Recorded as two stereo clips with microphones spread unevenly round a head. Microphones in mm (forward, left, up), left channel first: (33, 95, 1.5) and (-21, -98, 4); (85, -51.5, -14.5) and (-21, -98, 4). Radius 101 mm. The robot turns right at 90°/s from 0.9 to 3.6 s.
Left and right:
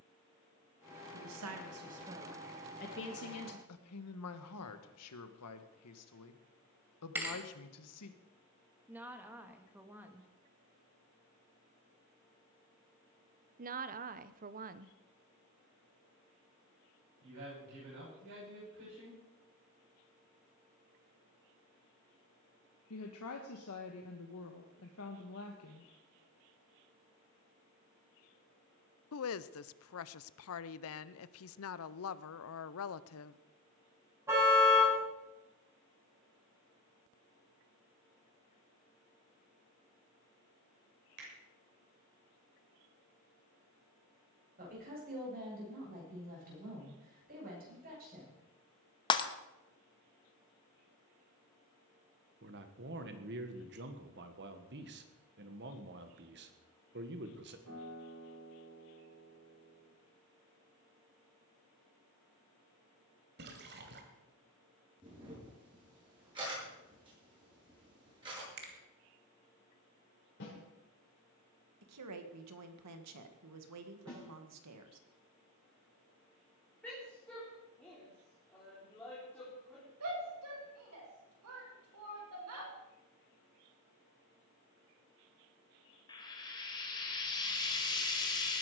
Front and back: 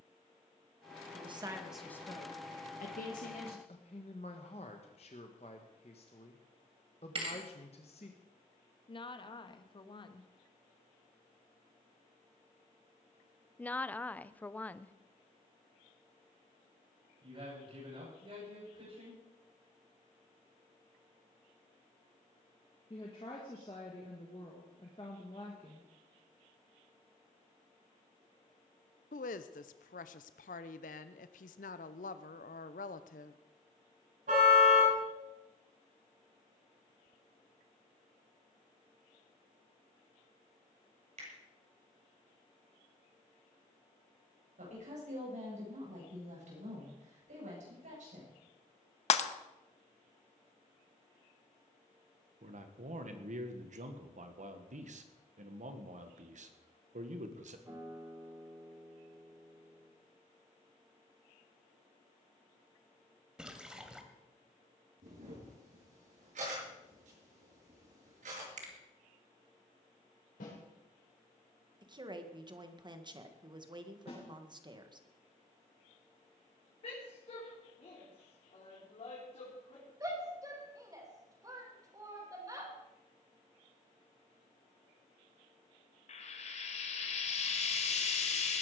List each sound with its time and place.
1.1 s a woman speaking: 125° right, 2 m; by 3.6 s 95° left, 2 m
3.7 s a man speaking: 85° left, 1.3 m
7.2 s a thud: 175° left, 2 m
8.9 s a woman speaking: 25° right, 1.6 m
13.6 s a woman speaking: 55° right, 0.7 m
17.2 s a man speaking: 120° right, 9.5 m
22.9 s a woman speaking: 95° left, 1.4 m
29.1 s a woman speaking: 55° left, 0.6 m
34.3 s a car horn: 175° left, 5.5 m
41.2 s a finger snap: 140° right, 6 m
44.6 s a woman speaking: 155° right, 8.5 m
49.1 s breaking glass: 10° left, 1.0 m
52.4 s a man speaking: 145° right, 1.6 m
57.7 s a guitar: 105° right, 6.5 m
63.4 s a splash: 80° right, 2 m
65.0 s a camera shutter: 175° right, 9 m
68.6 s a finger snap: 150° right, 2.5 m
70.4 s a snare drum: 40° left, 6 m
71.8 s a woman speaking: 105° right, 1.8 m
74.1 s a snare drum: 10° right, 7.5 m
76.8 s a woman speaking: 10° right, 4 m
80.0 s a shout: 100° right, 7 m
86.1 s frying: 5° left, 2.5 m